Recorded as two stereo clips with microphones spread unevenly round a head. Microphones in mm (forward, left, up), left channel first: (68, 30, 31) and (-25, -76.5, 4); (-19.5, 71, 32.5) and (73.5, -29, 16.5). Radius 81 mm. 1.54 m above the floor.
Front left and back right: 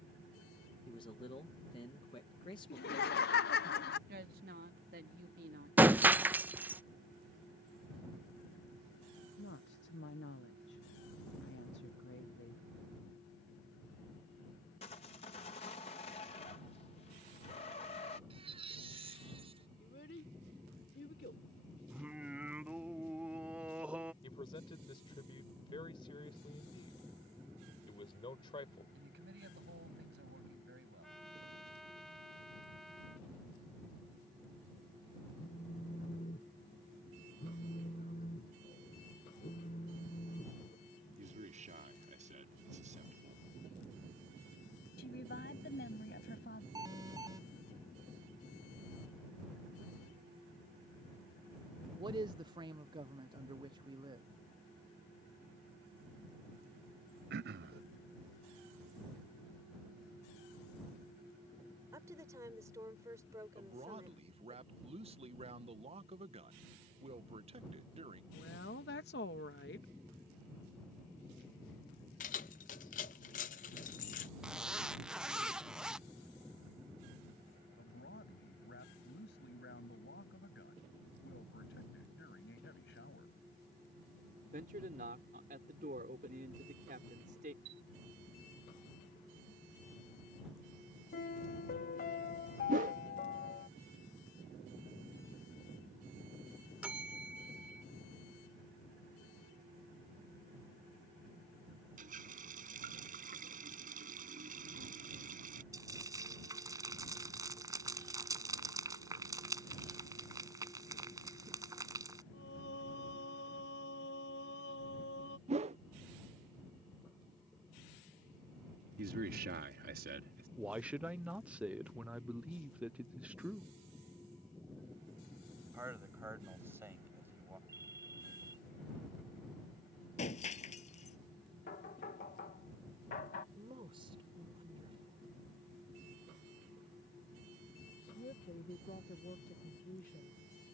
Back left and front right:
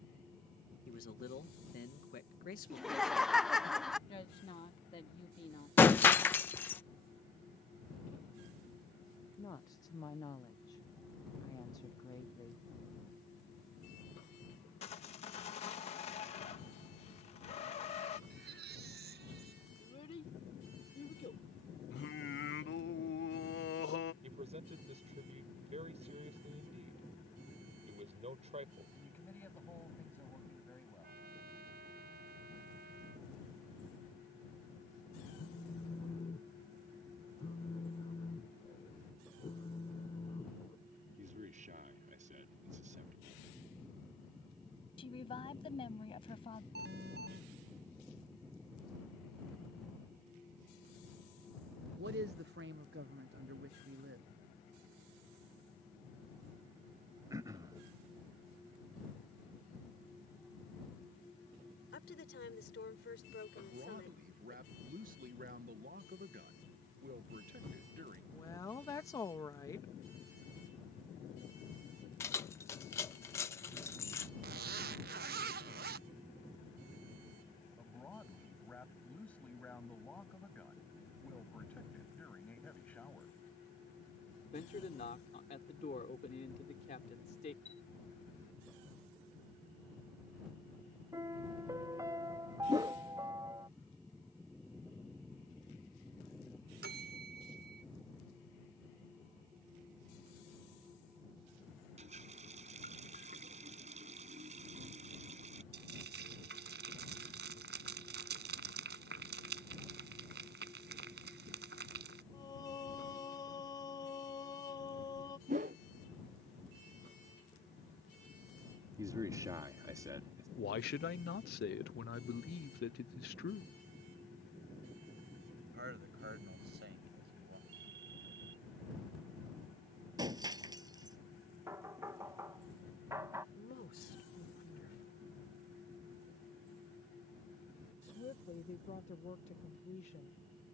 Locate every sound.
0.9 s a man speaking: 115° left
2.7 s laughter: 40° left
4.1 s a woman speaking: 165° right
5.8 s breaking glass: 135° left
9.4 s a woman speaking: 70° left
14.8 s sawing: 95° left
18.3 s a baby crying: 80° right
19.8 s a child speaking: 85° left
21.9 s singing: 145° left
24.2 s a man speaking: 5° right
28.9 s a man speaking: 150° right
31.0 s a trumpet: 40° right
35.4 s a phone buzzing: 80° left
41.2 s a man speaking: 95° right
45.0 s a woman speaking: 80° left
46.8 s an alarm: 65° right
52.0 s a man speaking: 70° right
57.3 s throat clearing: 120° right
61.9 s a woman speaking: 155° left
63.5 s a man speaking: 85° right
68.3 s a woman speaking: 65° left
72.2 s keys jangling: 65° left
74.4 s a zipper: 40° right
77.8 s a man speaking: 55° left
84.5 s a man speaking: 175° right
87.7 s a chime: 150° right
91.1 s a piano: 20° left
92.7 s a whoosh: 120° right
96.8 s a bell: 50° right
102.0 s a running tap: 100° right
105.7 s frying: 65° right
112.3 s singing: 70° left
115.5 s a whoosh: 90° right
119.0 s a man speaking: 120° right
120.6 s a man speaking: 150° left
125.7 s a man speaking: 55° right
127.7 s a ringtone: 60° right
130.2 s breaking glass: 15° left
131.7 s knocking: 25° left
133.6 s a woman speaking: 165° left
138.0 s a woman speaking: 90° left